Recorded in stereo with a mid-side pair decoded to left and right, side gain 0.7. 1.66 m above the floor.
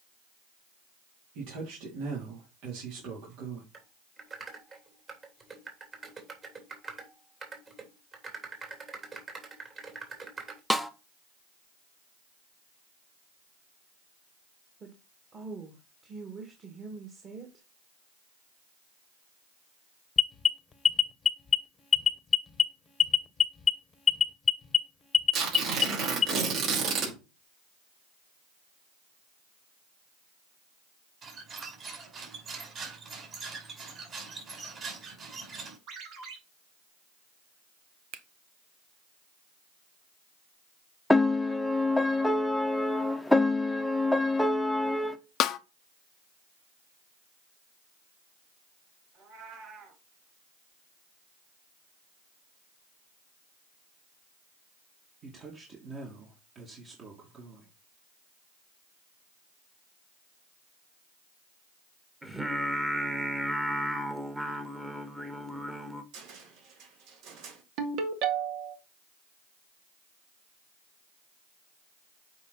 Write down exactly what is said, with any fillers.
He touched it now as he spoke of God. But, oh, do you wish to hear me say it? He touched it now as he spoke of going.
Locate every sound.
1.4 s a man speaking: 65° right, 4 m
3.7 s typing on a keyboard: 30° right, 3 m
10.7 s a snare drum: 5° right, 1.0 m
14.8 s a woman speaking: 30° right, 2.5 m
20.2 s an alarm: 30° left, 1.1 m
25.3 s tearing paper: 55° right, 5.5 m
31.2 s a squeak: 40° right, 5 m
35.9 s a ringtone: 60° right, 5 m
38.1 s a finger snap: 60° right, 1.1 m
41.1 s a piano: straight ahead, 1.1 m
45.4 s a snare drum: 45° left, 0.8 m
49.1 s a cat meowing: 55° right, 6.5 m
55.2 s a man speaking: 40° right, 2.5 m
62.2 s singing: 10° right, 1.6 m
66.1 s a cupboard door: 65° right, 3.5 m
67.8 s a ringtone: 65° right, 2.0 m